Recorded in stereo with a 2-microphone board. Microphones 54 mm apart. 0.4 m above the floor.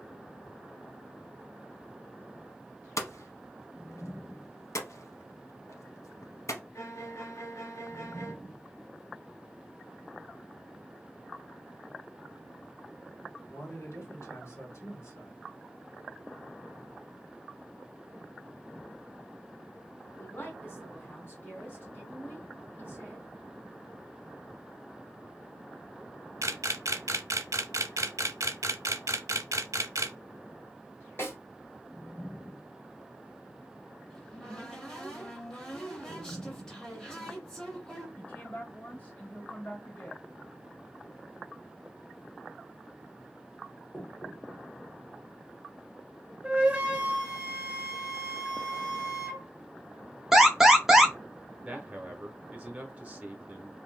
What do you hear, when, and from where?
3.0 s hammering: 85° left, 0.8 m
6.7 s a violin: 85° left, 1.4 m
13.5 s a man speaking: 65° left (ahead or behind), 1.7 m
20.2 s a woman speaking: 40° left (ahead or behind), 1.6 m
26.4 s a camera shutter: 85° right, 0.5 m
31.2 s a snare drum: 45° left (ahead or behind), 2 m
34.1 s a cupboard door: 15° left (ahead or behind), 1.9 m
38.2 s a woman speaking: 30° left (ahead or behind), 1.7 m
43.9 s knocking: 25° left (ahead or behind), 1.3 m
46.4 s a flute: 20° right (ahead or behind), 0.7 m
50.3 s an alarm: 10° right (ahead or behind), 0.8 m
51.6 s a man speaking: 25° right (ahead or behind), 0.8 m